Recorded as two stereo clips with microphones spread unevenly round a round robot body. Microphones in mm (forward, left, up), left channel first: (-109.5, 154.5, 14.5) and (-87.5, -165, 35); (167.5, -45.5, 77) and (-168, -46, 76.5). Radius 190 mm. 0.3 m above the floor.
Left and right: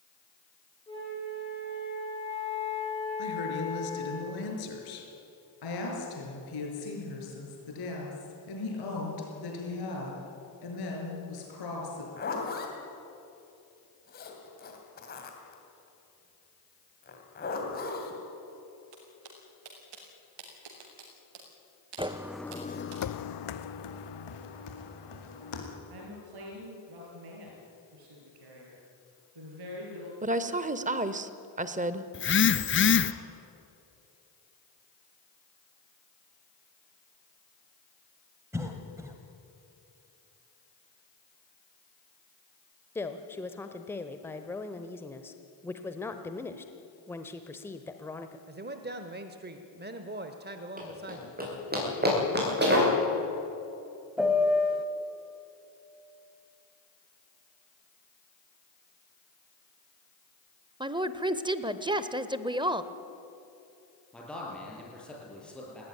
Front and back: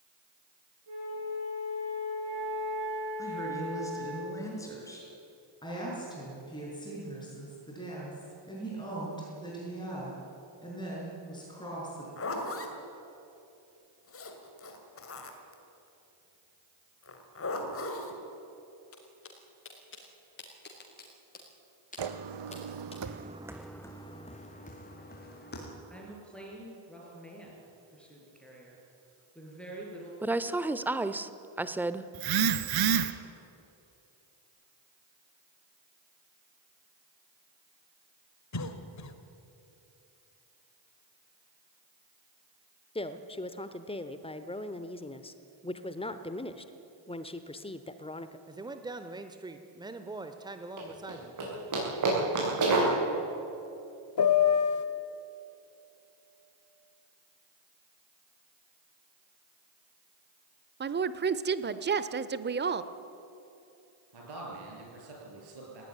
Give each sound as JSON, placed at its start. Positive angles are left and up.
{"t": 0.9, "sound": "a flute", "azimuth_deg": 170, "distance_m": 8.5}
{"t": 3.2, "sound": "a man speaking", "azimuth_deg": 80, "distance_m": 4.5}
{"t": 5.6, "sound": "a woman speaking", "azimuth_deg": 80, "distance_m": 6.5}
{"t": 12.2, "sound": "a zipper", "azimuth_deg": 40, "distance_m": 2.5}
{"t": 18.9, "sound": "footsteps", "azimuth_deg": -50, "distance_m": 4.5}
{"t": 22.0, "sound": "footsteps", "azimuth_deg": -160, "distance_m": 1.6}
{"t": 25.9, "sound": "a woman speaking", "azimuth_deg": -85, "distance_m": 5.5}
{"t": 30.2, "sound": "a woman speaking", "azimuth_deg": -105, "distance_m": 0.9}
{"t": 32.1, "sound": "a phone buzzing", "azimuth_deg": 150, "distance_m": 1.1}
{"t": 38.5, "sound": "a cough", "azimuth_deg": 0, "distance_m": 1.7}
{"t": 43.0, "sound": "a woman speaking", "azimuth_deg": 35, "distance_m": 0.9}
{"t": 48.5, "sound": "a man speaking", "azimuth_deg": -115, "distance_m": 1.1}
{"t": 50.8, "sound": "running footsteps", "azimuth_deg": -150, "distance_m": 9.5}
{"t": 54.2, "sound": "a piano", "azimuth_deg": 5, "distance_m": 1.1}
{"t": 60.8, "sound": "a woman speaking", "azimuth_deg": -155, "distance_m": 0.9}
{"t": 64.1, "sound": "a man speaking", "azimuth_deg": 180, "distance_m": 7.5}